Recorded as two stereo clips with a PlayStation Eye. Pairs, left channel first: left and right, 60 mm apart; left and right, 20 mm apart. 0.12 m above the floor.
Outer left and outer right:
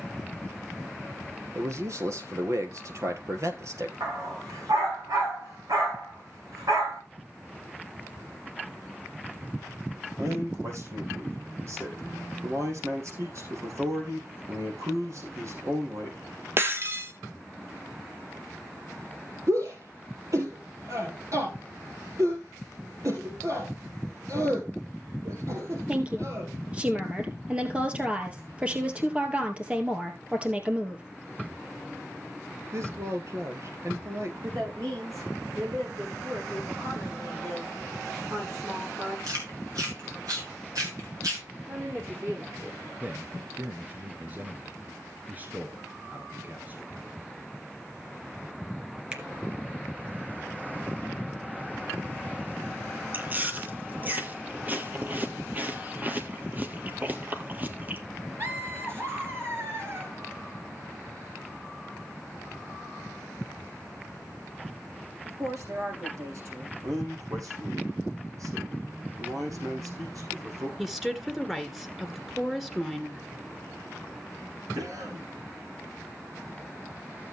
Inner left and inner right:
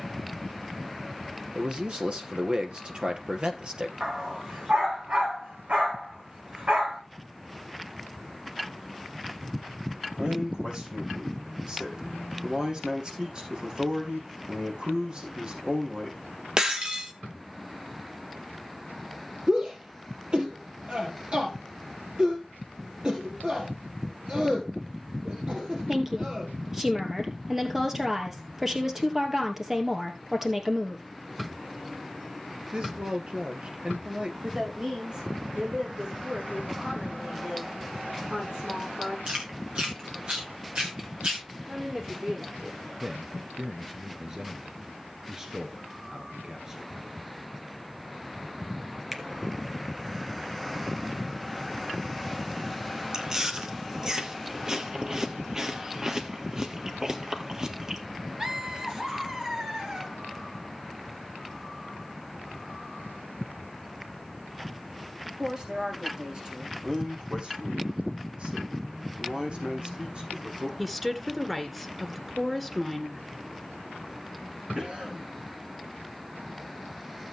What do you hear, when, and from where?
1.6 s a man speaking: 60° right (ahead or behind), 2 m
4.0 s a dog barking: 85° right, 6.5 m
10.2 s a man speaking: 55° right (ahead or behind), 5 m
16.6 s breaking glass: 40° right (ahead or behind), 1.3 m
19.5 s a shout: 65° right (ahead or behind), 3 m
25.9 s a woman speaking: 20° right (ahead or behind), 2.5 m
32.7 s a woman speaking: 55° right (ahead or behind), 2.0 m
34.4 s a woman speaking: 65° right (ahead or behind), 8 m
39.3 s chewing: 75° right (ahead or behind), 4.5 m
41.7 s a woman speaking: 40° right (ahead or behind), 4.5 m
43.0 s a man speaking: 30° right (ahead or behind), 1.7 m
49.1 s a finger snap: 20° right (ahead or behind), 1.9 m
53.1 s chewing: 30° right (ahead or behind), 1.6 m
58.4 s laughter: 40° right (ahead or behind), 2.5 m
65.2 s a woman speaking: 55° right (ahead or behind), 6 m
66.8 s a man speaking: 70° right (ahead or behind), 5.5 m
70.8 s a woman speaking: 5° right (ahead or behind), 1.9 m
74.8 s a cough: 65° right (ahead or behind), 6 m